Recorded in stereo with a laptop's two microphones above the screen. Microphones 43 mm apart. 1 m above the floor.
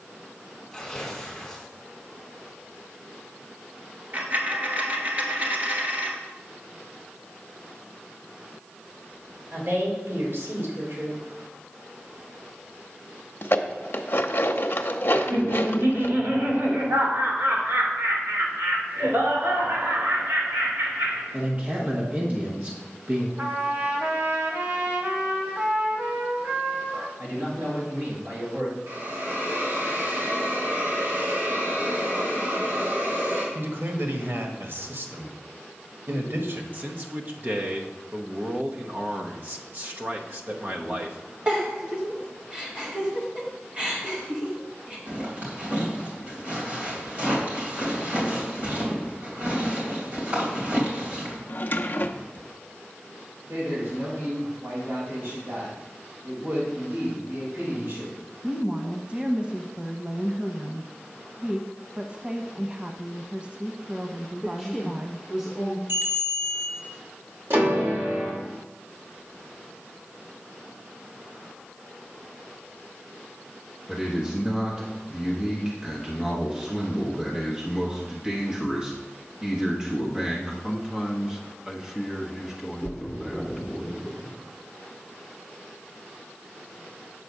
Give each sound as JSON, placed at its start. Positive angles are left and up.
{"t": 0.7, "sound": "tearing paper", "side_deg": 0, "distance_m": 3.0}
{"t": 4.1, "sound": "a dropped coin", "side_deg": -40, "distance_m": 1.4}
{"t": 9.5, "sound": "a woman speaking", "side_deg": -75, "distance_m": 3.0}
{"t": 13.4, "sound": "dishes clattering", "side_deg": 55, "distance_m": 0.7}
{"t": 15.1, "sound": "laughter", "side_deg": -80, "distance_m": 3.0}
{"t": 21.3, "sound": "a man speaking", "side_deg": -40, "distance_m": 1.1}
{"t": 23.4, "sound": "a trumpet", "side_deg": -50, "distance_m": 1.3}
{"t": 27.2, "sound": "a man speaking", "side_deg": -55, "distance_m": 2.5}
{"t": 28.9, "sound": "a hiss", "side_deg": -75, "distance_m": 3.5}
{"t": 33.5, "sound": "a man speaking", "side_deg": -65, "distance_m": 1.4}
{"t": 36.7, "sound": "a man speaking", "side_deg": -45, "distance_m": 0.9}
{"t": 41.5, "sound": "a giggle", "side_deg": -30, "distance_m": 1.7}
{"t": 45.1, "sound": "a zipper", "side_deg": -45, "distance_m": 3.0}
{"t": 51.5, "sound": "a drawer", "side_deg": 45, "distance_m": 0.5}
{"t": 53.5, "sound": "a man speaking", "side_deg": -75, "distance_m": 3.5}
{"t": 58.4, "sound": "a woman speaking", "side_deg": -25, "distance_m": 0.9}
{"t": 64.4, "sound": "a woman speaking", "side_deg": -15, "distance_m": 1.2}
{"t": 65.9, "sound": "a bell", "side_deg": -55, "distance_m": 3.5}
{"t": 67.5, "sound": "a piano", "side_deg": -65, "distance_m": 3.0}
{"t": 73.9, "sound": "a man speaking", "side_deg": -20, "distance_m": 1.3}
{"t": 80.6, "sound": "a man speaking", "side_deg": -15, "distance_m": 1.0}
{"t": 82.8, "sound": "a splash", "side_deg": 0, "distance_m": 3.0}